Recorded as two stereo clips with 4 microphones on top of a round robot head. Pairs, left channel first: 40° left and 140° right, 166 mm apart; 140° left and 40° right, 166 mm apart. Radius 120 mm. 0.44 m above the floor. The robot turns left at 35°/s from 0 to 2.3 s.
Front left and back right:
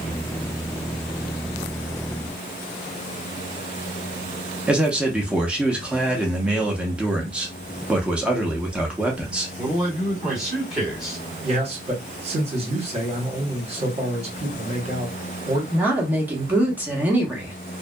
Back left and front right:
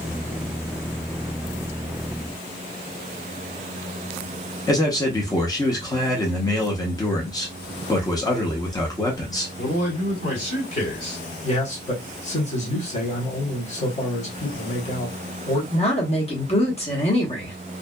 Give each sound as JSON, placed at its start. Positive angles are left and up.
{"t": 4.7, "sound": "a man speaking", "azimuth_deg": 150, "distance_m": 0.7}
{"t": 9.6, "sound": "a man speaking", "azimuth_deg": 135, "distance_m": 2.0}
{"t": 11.4, "sound": "a man speaking", "azimuth_deg": 175, "distance_m": 1.4}
{"t": 15.7, "sound": "a woman speaking", "azimuth_deg": 145, "distance_m": 1.1}